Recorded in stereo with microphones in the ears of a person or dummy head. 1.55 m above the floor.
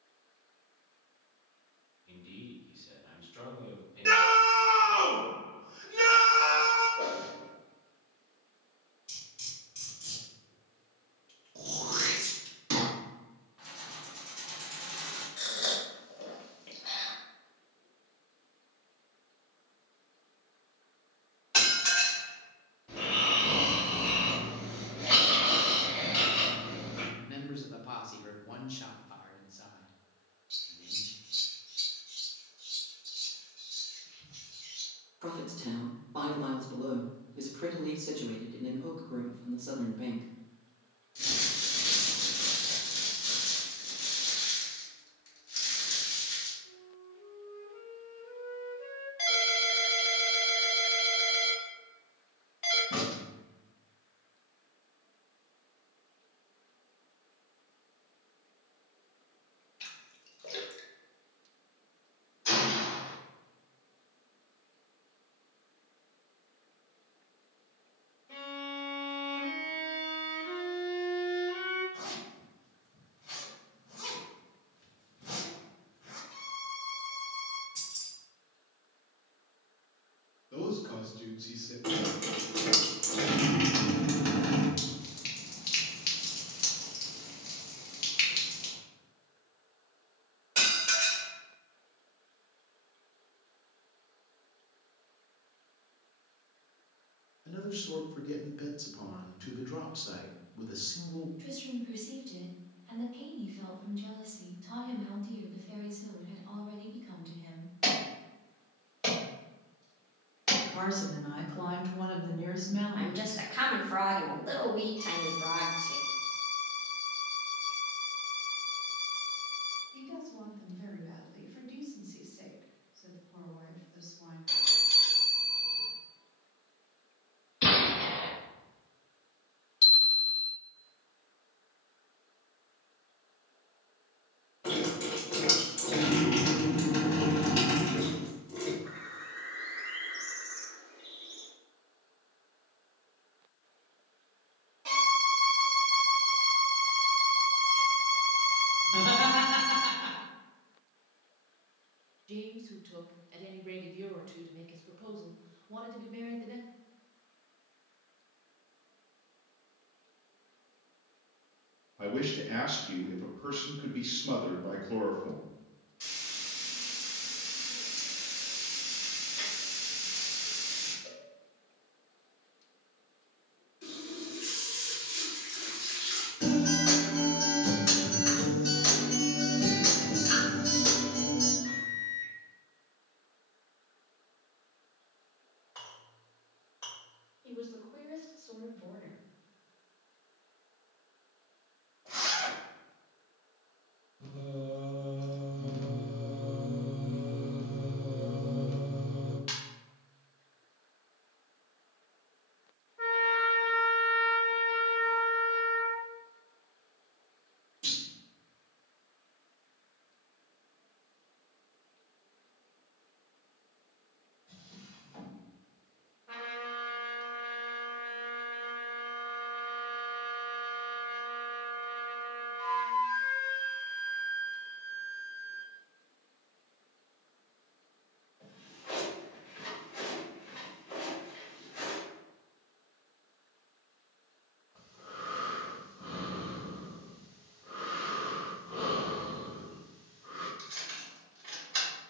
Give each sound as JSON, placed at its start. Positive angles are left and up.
{"t": 2.0, "sound": "a man speaking", "side_deg": 15, "distance_m": 1.6}
{"t": 4.0, "sound": "a scream", "side_deg": -50, "distance_m": 1.2}
{"t": 7.0, "sound": "a whoosh", "side_deg": -45, "distance_m": 0.7}
{"t": 9.1, "sound": "cutlery clinking", "side_deg": 35, "distance_m": 1.3}
{"t": 11.6, "sound": "throat clearing", "side_deg": -70, "distance_m": 0.6}
{"t": 13.6, "sound": "keys jangling", "side_deg": 0, "distance_m": 0.8}
{"t": 15.4, "sound": "a gasp", "side_deg": 80, "distance_m": 0.8}
{"t": 21.5, "sound": "dishes clattering", "side_deg": 5, "distance_m": 1.7}
{"t": 22.9, "sound": "snoring", "side_deg": 5, "distance_m": 1.5}
{"t": 27.2, "sound": "a man speaking", "side_deg": 45, "distance_m": 0.5}
{"t": 30.5, "sound": "scissors", "side_deg": -50, "distance_m": 1.0}
{"t": 35.2, "sound": "a man speaking", "side_deg": -35, "distance_m": 0.8}
{"t": 41.1, "sound": "crumpling", "side_deg": 75, "distance_m": 1.2}
{"t": 46.6, "sound": "a flute", "side_deg": 30, "distance_m": 0.8}
{"t": 49.2, "sound": "a ringtone", "side_deg": 40, "distance_m": 1.4}
{"t": 52.9, "sound": "a crack", "side_deg": 60, "distance_m": 1.1}
{"t": 59.8, "sound": "a splash", "side_deg": 70, "distance_m": 0.7}
{"t": 62.5, "sound": "a gunshot", "side_deg": 70, "distance_m": 1.3}
{"t": 68.3, "sound": "a violin", "side_deg": 20, "distance_m": 1.2}
{"t": 71.9, "sound": "a zipper", "side_deg": 65, "distance_m": 1.4}
{"t": 76.3, "sound": "a violin", "side_deg": 30, "distance_m": 0.6}
{"t": 77.8, "sound": "keys jangling", "side_deg": -40, "distance_m": 1.0}
{"t": 80.5, "sound": "a man speaking", "side_deg": 30, "distance_m": 1.0}
{"t": 81.8, "sound": "dripping", "side_deg": -70, "distance_m": 0.9}
{"t": 84.8, "sound": "dripping", "side_deg": 50, "distance_m": 0.6}
{"t": 90.5, "sound": "dishes clattering", "side_deg": -40, "distance_m": 1.1}
{"t": 97.5, "sound": "a man speaking", "side_deg": 80, "distance_m": 0.7}
{"t": 101.4, "sound": "a woman speaking", "side_deg": -45, "distance_m": 1.2}
{"t": 107.8, "sound": "an alarm", "side_deg": 5, "distance_m": 1.3}
{"t": 110.7, "sound": "a woman speaking", "side_deg": 30, "distance_m": 1.4}
{"t": 113.0, "sound": "a woman speaking", "side_deg": -10, "distance_m": 0.6}
{"t": 115.0, "sound": "a violin", "side_deg": 40, "distance_m": 0.6}
{"t": 119.9, "sound": "a woman speaking", "side_deg": -5, "distance_m": 1.5}
{"t": 124.5, "sound": "a bell", "side_deg": 5, "distance_m": 1.5}
{"t": 127.6, "sound": "a gunshot", "side_deg": 60, "distance_m": 1.5}
{"t": 129.8, "sound": "a chime", "side_deg": 50, "distance_m": 0.7}
{"t": 134.6, "sound": "dripping", "side_deg": 30, "distance_m": 1.4}
{"t": 138.8, "sound": "a bird", "side_deg": 5, "distance_m": 1.6}
{"t": 144.8, "sound": "a violin", "side_deg": -55, "distance_m": 0.7}
{"t": 148.9, "sound": "laughter", "side_deg": -10, "distance_m": 1.3}
{"t": 152.3, "sound": "a woman speaking", "side_deg": -40, "distance_m": 0.6}
{"t": 162.0, "sound": "a man speaking", "side_deg": -35, "distance_m": 0.8}
{"t": 166.0, "sound": "frying", "side_deg": 10, "distance_m": 1.5}
{"t": 171.0, "sound": "a cowbell", "side_deg": 10, "distance_m": 1.9}
{"t": 173.8, "sound": "a running tap", "side_deg": 60, "distance_m": 1.3}
{"t": 176.4, "sound": "a guitar", "side_deg": 65, "distance_m": 1.4}
{"t": 181.6, "sound": "a microwave", "side_deg": 0, "distance_m": 1.4}
{"t": 185.8, "sound": "a clink", "side_deg": 20, "distance_m": 1.5}
{"t": 187.4, "sound": "a woman speaking", "side_deg": 15, "distance_m": 1.5}
{"t": 192.1, "sound": "a zipper", "side_deg": 0, "distance_m": 1.5}
{"t": 194.2, "sound": "singing", "side_deg": -50, "distance_m": 0.8}
{"t": 199.5, "sound": "a ringtone", "side_deg": 30, "distance_m": 0.9}
{"t": 203.0, "sound": "a trumpet", "side_deg": 10, "distance_m": 1.3}
{"t": 207.8, "sound": "a clunk", "side_deg": -75, "distance_m": 0.9}
{"t": 214.5, "sound": "a drawer", "side_deg": 15, "distance_m": 1.5}
{"t": 216.3, "sound": "a trumpet", "side_deg": -5, "distance_m": 1.3}
{"t": 222.6, "sound": "a flute", "side_deg": 5, "distance_m": 1.7}
{"t": 228.4, "sound": "a drawer", "side_deg": 15, "distance_m": 1.6}
{"t": 234.8, "sound": "breathing", "side_deg": 15, "distance_m": 1.2}
{"t": 240.6, "sound": "keys jangling", "side_deg": -70, "distance_m": 1.3}